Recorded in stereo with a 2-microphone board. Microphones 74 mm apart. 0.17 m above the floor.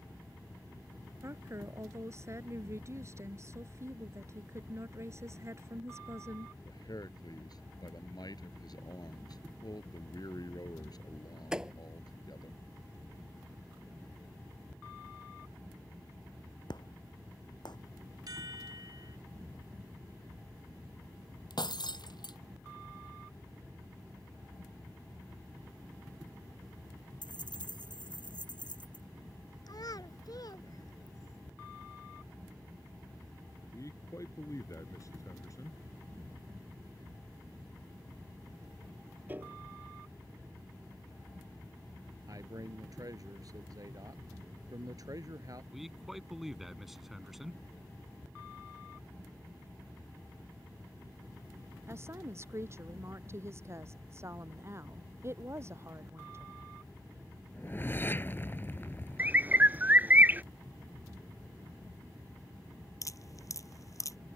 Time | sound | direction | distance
1.2 | a woman speaking | 40° right (ahead or behind) | ?
6.7 | a man speaking | 65° left (ahead or behind) | ?
11.5 | a thud | 10° right (ahead or behind) | ?
16.7 | an explosion | 75° left (ahead or behind) | ?
18.3 | a chime | 65° right (ahead or behind) | ?
21.5 | breaking glass | 75° left (ahead or behind) | ?
27.2 | keys jangling | 80° left | ?
29.7 | a child speaking | 60° left (ahead or behind) | ?
33.7 | a man speaking | 50° left (ahead or behind) | ?
39.3 | a piano | 25° right (ahead or behind) | ?
42.3 | a man speaking | 55° right (ahead or behind) | ?
45.7 | a man speaking | 5° right (ahead or behind) | ?
51.9 | a woman speaking | 35° right (ahead or behind) | ?
57.5 | a whoosh | 30° left (ahead or behind) | ?
59.2 | a bird | 25° right (ahead or behind) | ?
63.0 | dripping | 50° left (ahead or behind) | ?